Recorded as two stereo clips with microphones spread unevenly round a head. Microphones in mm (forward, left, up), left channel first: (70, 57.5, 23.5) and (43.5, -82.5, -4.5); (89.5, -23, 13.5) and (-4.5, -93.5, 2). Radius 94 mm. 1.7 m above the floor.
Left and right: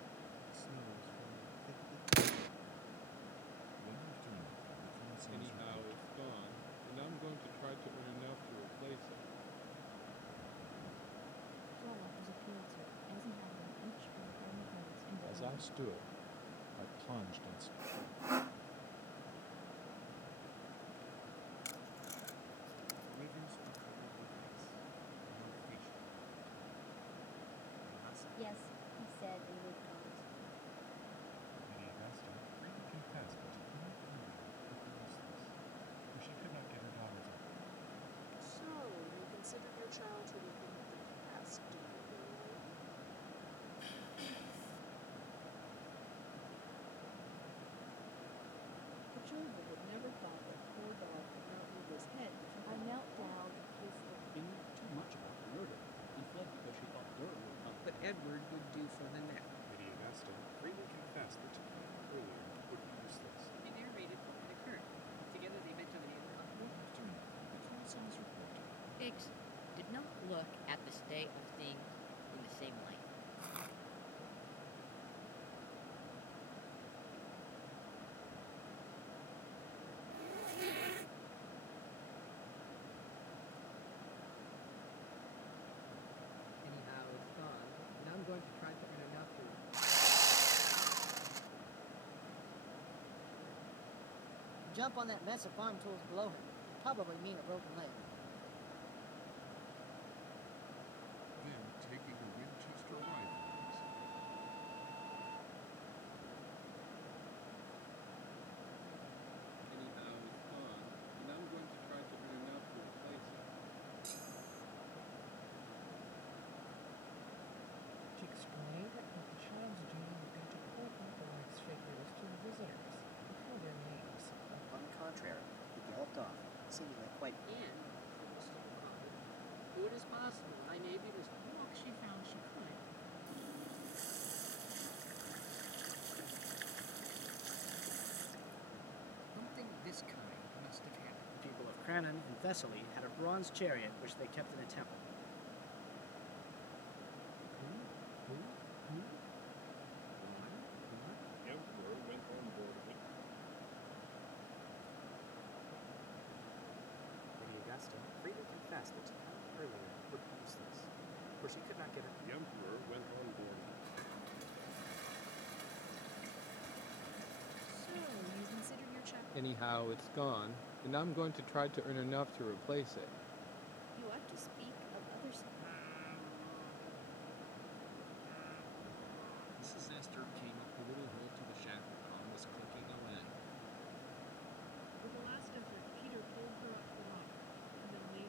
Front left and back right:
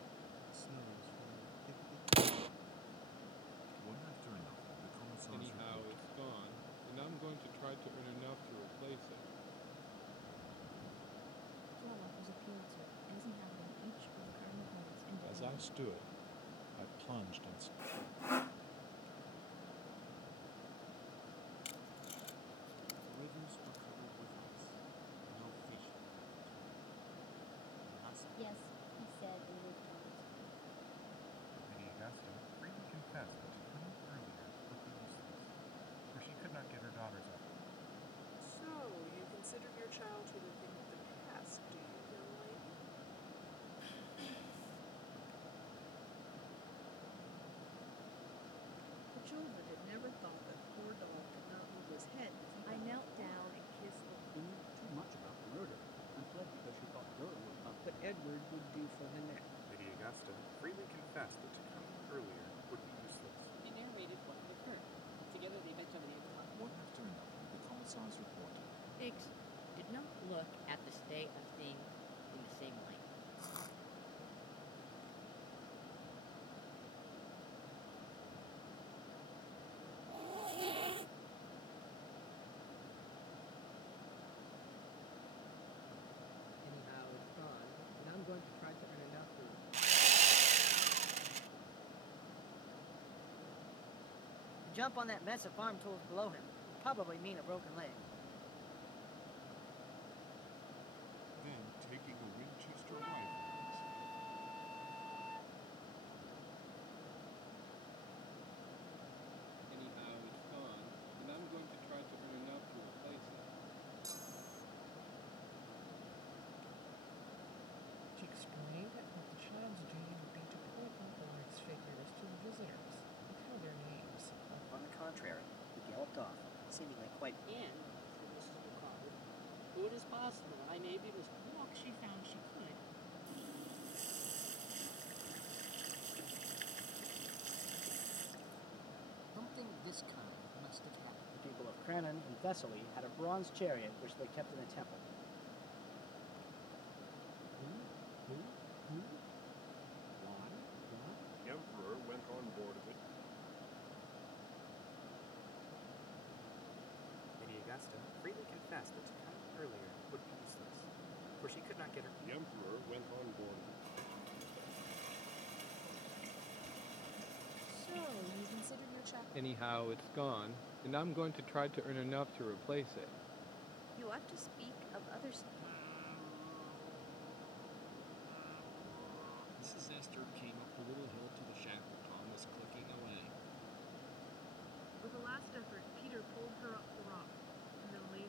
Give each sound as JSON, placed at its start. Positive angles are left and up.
{"t": 0.5, "sound": "a man speaking", "azimuth_deg": -155}
{"t": 2.1, "sound": "an explosion", "azimuth_deg": -100}
{"t": 3.8, "sound": "a man speaking", "azimuth_deg": -70}
{"t": 5.3, "sound": "a man speaking", "azimuth_deg": -155}
{"t": 11.8, "sound": "a woman speaking", "azimuth_deg": -160}
{"t": 15.2, "sound": "a man speaking", "azimuth_deg": -170}
{"t": 17.8, "sound": "sawing", "azimuth_deg": -25}
{"t": 21.6, "sound": "tape being pulled", "azimuth_deg": 25}
{"t": 23.1, "sound": "a man speaking", "azimuth_deg": -100}
{"t": 28.4, "sound": "a woman speaking", "azimuth_deg": 5}
{"t": 31.7, "sound": "a man speaking", "azimuth_deg": -70}
{"t": 38.4, "sound": "a woman speaking", "azimuth_deg": -35}
{"t": 43.8, "sound": "throat clearing", "azimuth_deg": 70}
{"t": 49.1, "sound": "a woman speaking", "azimuth_deg": -165}
{"t": 52.7, "sound": "a woman speaking", "azimuth_deg": -175}
{"t": 54.3, "sound": "a man speaking", "azimuth_deg": 140}
{"t": 57.9, "sound": "a woman speaking", "azimuth_deg": 90}
{"t": 59.7, "sound": "a man speaking", "azimuth_deg": -70}
{"t": 63.6, "sound": "a man speaking", "azimuth_deg": -100}
{"t": 66.5, "sound": "a man speaking", "azimuth_deg": -85}
{"t": 69.0, "sound": "a man speaking", "azimuth_deg": 70}
{"t": 73.4, "sound": "crushing", "azimuth_deg": -15}
{"t": 80.1, "sound": "a zipper", "azimuth_deg": -100}
{"t": 86.6, "sound": "a man speaking", "azimuth_deg": 60}
{"t": 89.7, "sound": "sawing", "azimuth_deg": 180}
{"t": 94.7, "sound": "a man speaking", "azimuth_deg": -40}
{"t": 101.4, "sound": "a man speaking", "azimuth_deg": -130}
{"t": 102.9, "sound": "a flute", "azimuth_deg": -50}
{"t": 109.7, "sound": "a man speaking", "azimuth_deg": -140}
{"t": 114.0, "sound": "a chime", "azimuth_deg": -80}
{"t": 118.2, "sound": "a woman speaking", "azimuth_deg": -155}
{"t": 124.7, "sound": "a man speaking", "azimuth_deg": -30}
{"t": 127.5, "sound": "a woman speaking", "azimuth_deg": -120}
{"t": 131.4, "sound": "a woman speaking", "azimuth_deg": -140}
{"t": 133.3, "sound": "a running tap", "azimuth_deg": -135}
{"t": 139.3, "sound": "a man speaking", "azimuth_deg": -90}
{"t": 141.3, "sound": "a man speaking", "azimuth_deg": 105}
{"t": 147.5, "sound": "a man speaking", "azimuth_deg": -120}
{"t": 151.4, "sound": "a man speaking", "azimuth_deg": -75}
{"t": 157.4, "sound": "a man speaking", "azimuth_deg": -30}
{"t": 162.2, "sound": "a man speaking", "azimuth_deg": -130}
{"t": 163.8, "sound": "a toilet flushing", "azimuth_deg": -125}
{"t": 167.7, "sound": "a woman speaking", "azimuth_deg": -90}
{"t": 169.3, "sound": "a man speaking", "azimuth_deg": 130}
{"t": 173.9, "sound": "a woman speaking", "azimuth_deg": -60}
{"t": 175.5, "sound": "singing", "azimuth_deg": -100}
{"t": 179.6, "sound": "a man speaking", "azimuth_deg": -130}
{"t": 185.0, "sound": "a woman speaking", "azimuth_deg": -65}